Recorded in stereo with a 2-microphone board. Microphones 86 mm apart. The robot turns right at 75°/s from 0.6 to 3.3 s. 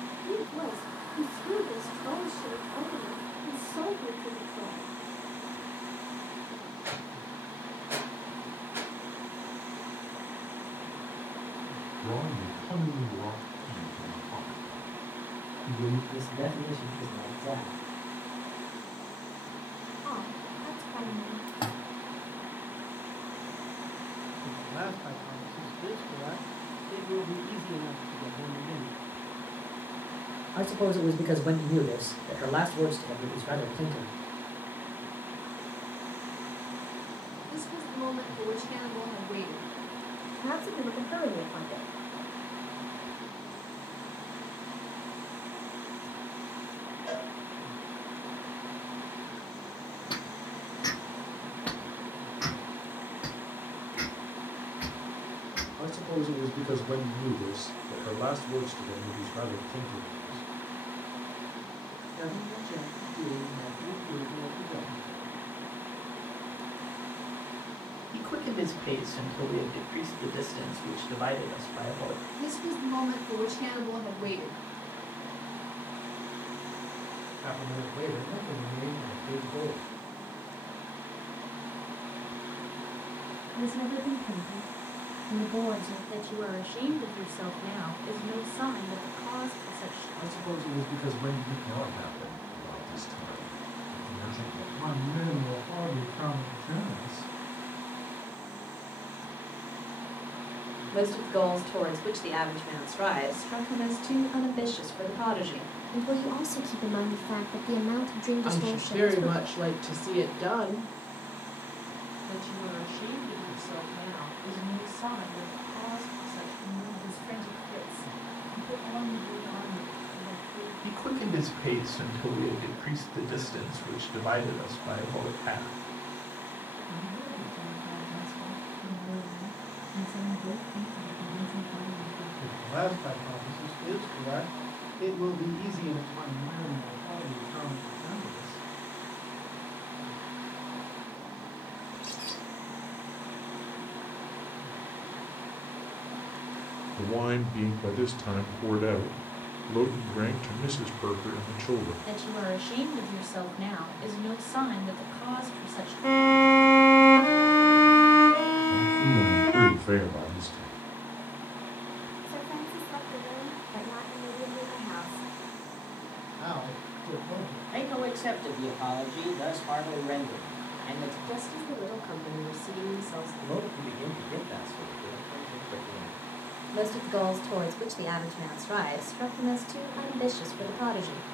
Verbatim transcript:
It was. He threw this troll-shaped opening and sold it to the troll. This definition is like that. Oh, that's funny. The last hypothesis is correct. It will be easy enough to get home again. I suppose it was because Wendy knew this, that her last words to him was rather plaintive. This was the moment for which Hannibal had waited. Perhaps if you look at her in your pocket. I suppose it was because Wendy knew this, that her last words to him were these rather plaintive ones. He quickened his pace until we had decreased the distance which divided us by a boat. This was the moment for which Hannibal had waited. Half a minute later, nothing remained but a big hole. Has never been painted. And the boards that you are ashamed of yourself now is no sign that the cause for such... I suppose it was because Wendy did not happen about this time. The merchant that my men will hardly come generous. Most of the goals towards which the average man strives struck him as too unambitious for the prodigy. And will you also keep in mind the fact that the amount of dream distortion... I should very much like to see it done. That you are ashamed of yourself now is no sign that the cause for such enormous frantic fits. You put on your armor. He quickened his pace until we had decreased the distance which divided us by about a half. The last hypothesis is correct. It will be easy enough to find more quality terms to handle this. The wine being by this time poured out, Loden drank to Missus Perker and the children. That you are ashamed of yourself now is no sign that the cause for such... I'm feeling pretty fair by this time. Sir Francis left the room, but not immediately the house. Oh, good point. Draco accepted the apology thus heartily rendered, and it's just as the little company were seating themselves, Loden began to get that sort of thing. Most of the goals towards which the average man strives struck him as too unambitious for the prodigy.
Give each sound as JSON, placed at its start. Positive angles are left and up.
{"t": 0.3, "sound": "a woman speaking", "side_deg": 25, "distance_m": 0.9}
{"t": 6.8, "sound": "a whoosh", "side_deg": -25, "distance_m": 0.5}
{"t": 12.0, "sound": "a man speaking", "side_deg": 15, "distance_m": 1.9}
{"t": 16.1, "sound": "a man speaking", "side_deg": -45, "distance_m": 3.0}
{"t": 20.1, "sound": "a woman speaking", "side_deg": -5, "distance_m": 1.8}
{"t": 21.5, "sound": "a splash", "side_deg": 80, "distance_m": 0.8}
{"t": 24.4, "sound": "a man speaking", "side_deg": -20, "distance_m": 0.8}
{"t": 30.6, "sound": "a man speaking", "side_deg": -20, "distance_m": 1.3}
{"t": 37.5, "sound": "a woman speaking", "side_deg": -30, "distance_m": 1.2}
{"t": 40.4, "sound": "a woman speaking", "side_deg": 35, "distance_m": 1.2}
{"t": 47.1, "sound": "a cowbell", "side_deg": -5, "distance_m": 2.5}
{"t": 50.1, "sound": "footsteps", "side_deg": 70, "distance_m": 0.8}
{"t": 55.8, "sound": "a man speaking", "side_deg": -50, "distance_m": 1.2}
{"t": 62.2, "sound": "a woman speaking", "side_deg": -45, "distance_m": 2.0}
{"t": 68.1, "sound": "a man speaking", "side_deg": -35, "distance_m": 3.0}
{"t": 72.4, "sound": "a woman speaking", "side_deg": -45, "distance_m": 3.0}
{"t": 77.4, "sound": "a man speaking", "side_deg": -10, "distance_m": 3.0}
{"t": 83.5, "sound": "a woman speaking", "side_deg": -25, "distance_m": 3.0}
{"t": 86.1, "sound": "a woman speaking", "side_deg": -25, "distance_m": 0.8}
{"t": 90.2, "sound": "a man speaking", "side_deg": -40, "distance_m": 3.0}
{"t": 91.7, "sound": "a man speaking", "side_deg": 40, "distance_m": 1.7}
{"t": 94.8, "sound": "a man speaking", "side_deg": -45, "distance_m": 3.0}
{"t": 100.9, "sound": "a woman speaking", "side_deg": 10, "distance_m": 1.3}
{"t": 105.9, "sound": "a woman speaking", "side_deg": 40, "distance_m": 1.1}
{"t": 108.4, "sound": "a woman speaking", "side_deg": -10, "distance_m": 1.3}
{"t": 112.3, "sound": "a woman speaking", "side_deg": -40, "distance_m": 2.0}
{"t": 116.6, "sound": "a woman speaking", "side_deg": -20, "distance_m": 3.0}
{"t": 120.8, "sound": "a man speaking", "side_deg": -45, "distance_m": 2.5}
{"t": 126.9, "sound": "a woman speaking", "side_deg": -45, "distance_m": 3.0}
{"t": 132.4, "sound": "a man speaking", "side_deg": 10, "distance_m": 1.7}
{"t": 136.1, "sound": "a man speaking", "side_deg": -45, "distance_m": 3.0}
{"t": 141.9, "sound": "a bird", "side_deg": 20, "distance_m": 1.1}
{"t": 147.0, "sound": "a man speaking", "side_deg": 10, "distance_m": 0.9}
{"t": 152.0, "sound": "a woman speaking", "side_deg": -5, "distance_m": 2.0}
{"t": 156.0, "sound": "a violin", "side_deg": 30, "distance_m": 1.0}
{"t": 158.7, "sound": "a man speaking", "side_deg": -30, "distance_m": 2.5}
{"t": 162.3, "sound": "a woman speaking", "side_deg": 20, "distance_m": 0.9}
{"t": 166.4, "sound": "a man speaking", "side_deg": -50, "distance_m": 2.0}
{"t": 167.7, "sound": "a man speaking", "side_deg": -10, "distance_m": 2.0}
{"t": 171.3, "sound": "a woman speaking", "side_deg": -25, "distance_m": 1.7}
{"t": 173.4, "sound": "a man speaking", "side_deg": -30, "distance_m": 1.1}
{"t": 176.7, "sound": "a woman speaking", "side_deg": -35, "distance_m": 1.0}